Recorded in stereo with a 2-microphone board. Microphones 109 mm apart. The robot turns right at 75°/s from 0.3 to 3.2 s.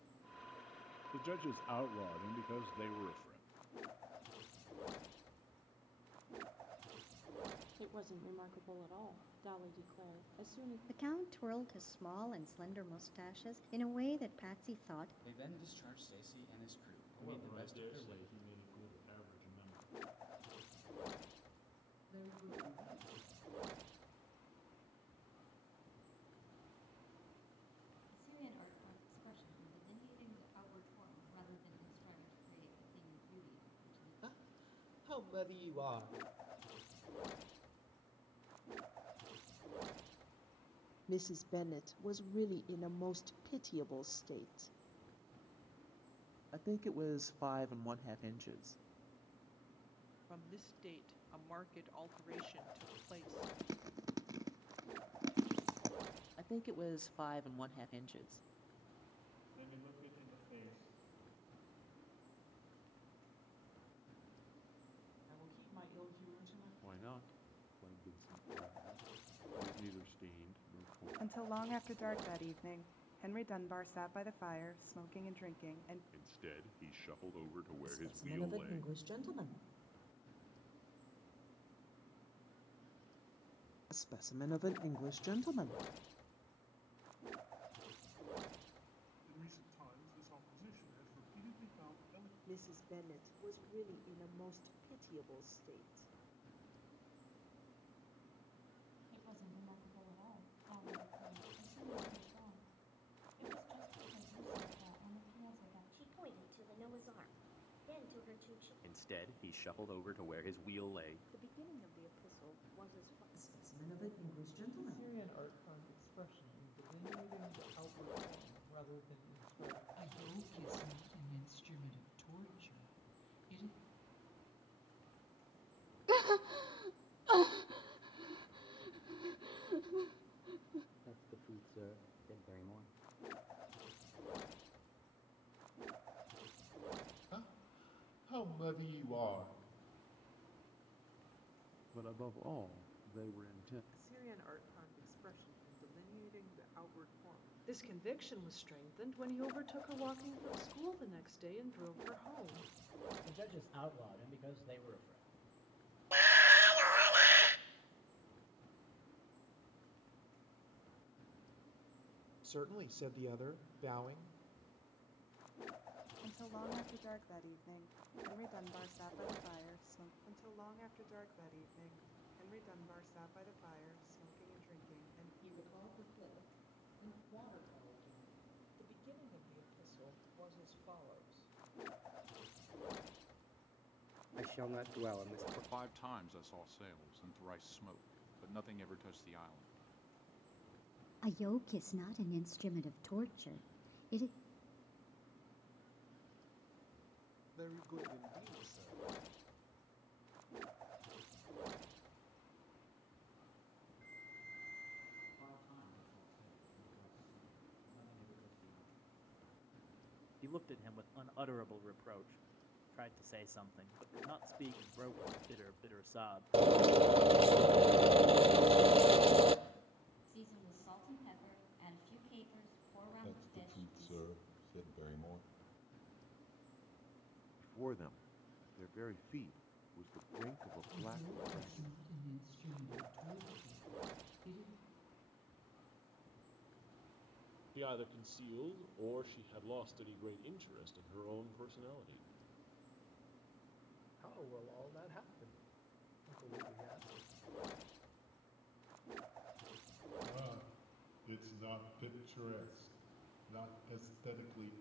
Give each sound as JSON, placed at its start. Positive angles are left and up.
{"t": 1.1, "sound": "a man speaking", "side_deg": 5, "distance_m": 0.7}
{"t": 7.8, "sound": "a woman speaking", "side_deg": -50, "distance_m": 1.5}
{"t": 10.9, "sound": "a woman speaking", "side_deg": 10, "distance_m": 0.9}
{"t": 15.2, "sound": "a man speaking", "side_deg": 45, "distance_m": 3.0}
{"t": 17.1, "sound": "a man speaking", "side_deg": 55, "distance_m": 4.5}
{"t": 22.1, "sound": "a man speaking", "side_deg": -45, "distance_m": 8.0}
{"t": 28.1, "sound": "a woman speaking", "side_deg": 60, "distance_m": 4.5}
{"t": 34.2, "sound": "a man speaking", "side_deg": -55, "distance_m": 2.5}
{"t": 41.1, "sound": "a woman speaking", "side_deg": 35, "distance_m": 0.7}
{"t": 46.5, "sound": "a woman speaking", "side_deg": -25, "distance_m": 0.7}
{"t": 50.3, "sound": "a woman speaking", "side_deg": -5, "distance_m": 1.0}
{"t": 53.6, "sound": "chewing", "side_deg": -35, "distance_m": 0.6}
{"t": 56.4, "sound": "a woman speaking", "side_deg": 10, "distance_m": 0.8}
{"t": 59.5, "sound": "a man speaking", "side_deg": -80, "distance_m": 4.5}
{"t": 65.3, "sound": "a woman speaking", "side_deg": -30, "distance_m": 4.5}
{"t": 66.8, "sound": "a man speaking", "side_deg": 10, "distance_m": 1.5}
{"t": 71.2, "sound": "a woman speaking", "side_deg": 15, "distance_m": 0.8}
{"t": 76.1, "sound": "a man speaking", "side_deg": -10, "distance_m": 0.7}
{"t": 77.8, "sound": "a woman speaking", "side_deg": -45, "distance_m": 2.5}
{"t": 83.9, "sound": "a woman speaking", "side_deg": 35, "distance_m": 0.8}
{"t": 89.3, "sound": "a man speaking", "side_deg": -25, "distance_m": 3.0}
{"t": 92.5, "sound": "a woman speaking", "side_deg": -25, "distance_m": 1.5}
{"t": 99.1, "sound": "a woman speaking", "side_deg": -70, "distance_m": 4.0}
{"t": 105.9, "sound": "a woman speaking", "side_deg": -15, "distance_m": 3.0}
{"t": 108.8, "sound": "a man speaking", "side_deg": 25, "distance_m": 0.7}
{"t": 111.3, "sound": "a woman speaking", "side_deg": 20, "distance_m": 1.3}
{"t": 113.3, "sound": "a woman speaking", "side_deg": 30, "distance_m": 7.0}
{"t": 114.8, "sound": "a woman speaking", "side_deg": 75, "distance_m": 2.0}
{"t": 120.0, "sound": "a woman speaking", "side_deg": 70, "distance_m": 4.0}
{"t": 126.1, "sound": "a gasp", "side_deg": -45, "distance_m": 0.7}
{"t": 131.1, "sound": "a man speaking", "side_deg": 15, "distance_m": 1.1}
{"t": 137.3, "sound": "a man speaking", "side_deg": 55, "distance_m": 4.0}
{"t": 141.9, "sound": "a man speaking", "side_deg": -15, "distance_m": 0.7}
{"t": 143.9, "sound": "a woman speaking", "side_deg": -25, "distance_m": 1.8}
{"t": 147.7, "sound": "a woman speaking", "side_deg": -5, "distance_m": 1.9}
{"t": 153.3, "sound": "a man speaking", "side_deg": 5, "distance_m": 3.0}
{"t": 156.1, "sound": "a shout", "side_deg": -25, "distance_m": 1.1}
{"t": 162.4, "sound": "a man speaking", "side_deg": -55, "distance_m": 1.3}
{"t": 166.2, "sound": "a woman speaking", "side_deg": 35, "distance_m": 1.2}
{"t": 170.3, "sound": "a woman speaking", "side_deg": 5, "distance_m": 2.0}
{"t": 175.4, "sound": "a woman speaking", "side_deg": 65, "distance_m": 9.0}
{"t": 178.8, "sound": "a woman speaking", "side_deg": -70, "distance_m": 3.0}
{"t": 184.4, "sound": "a man speaking", "side_deg": -25, "distance_m": 1.2}
{"t": 185.7, "sound": "a man speaking", "side_deg": 0, "distance_m": 0.6}
{"t": 191.2, "sound": "a woman speaking", "side_deg": 25, "distance_m": 0.7}
{"t": 197.6, "sound": "a man speaking", "side_deg": -40, "distance_m": 1.5}
{"t": 204.0, "sound": "a flute", "side_deg": 10, "distance_m": 6.5}
{"t": 205.4, "sound": "a man speaking", "side_deg": 55, "distance_m": 9.0}
{"t": 210.4, "sound": "a man speaking", "side_deg": -20, "distance_m": 0.8}
{"t": 216.5, "sound": "a drill", "side_deg": -60, "distance_m": 0.9}
{"t": 220.3, "sound": "a woman speaking", "side_deg": 65, "distance_m": 5.0}
{"t": 223.2, "sound": "a man speaking", "side_deg": 75, "distance_m": 2.0}
{"t": 227.6, "sound": "a man speaking", "side_deg": 20, "distance_m": 0.6}
{"t": 230.9, "sound": "a woman speaking", "side_deg": -55, "distance_m": 6.5}
{"t": 237.8, "sound": "a man speaking", "side_deg": -55, "distance_m": 1.5}
{"t": 244.2, "sound": "a man speaking", "side_deg": 10, "distance_m": 3.0}
{"t": 250.2, "sound": "a man speaking", "side_deg": -75, "distance_m": 3.5}